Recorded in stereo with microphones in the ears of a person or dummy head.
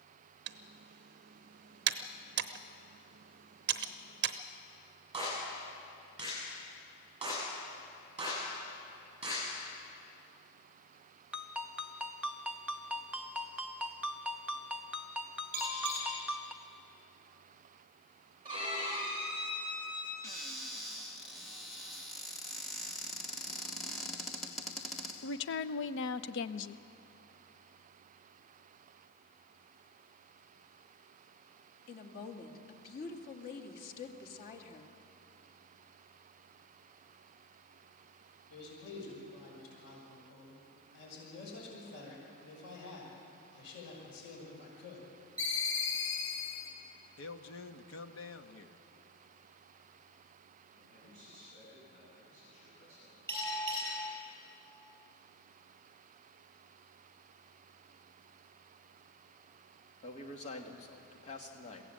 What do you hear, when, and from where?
0.5 s typing on a keyboard: 50° right (ahead or behind), 0.7 m
5.1 s a clap: 35° right (ahead or behind), 9 m
11.3 s a ringtone: 10° right (ahead or behind), 0.7 m
15.5 s a bell: 30° right (ahead or behind), 6 m
18.4 s a violin: 40° right (ahead or behind), 4 m
20.2 s a cupboard door: 5° right (ahead or behind), 1.4 m
25.2 s a woman speaking: 60° left (ahead or behind), 0.6 m
31.9 s a woman speaking: 55° left (ahead or behind), 2 m
38.5 s a man speaking: 70° left (ahead or behind), 5.5 m
45.4 s a ringtone: 30° left (ahead or behind), 6 m
47.2 s a man speaking: 80° left, 1.3 m
50.7 s a man speaking: 35° left (ahead or behind), 10 m
53.3 s a bell: 30° right (ahead or behind), 7.5 m
60.0 s a man speaking: 35° left (ahead or behind), 1.7 m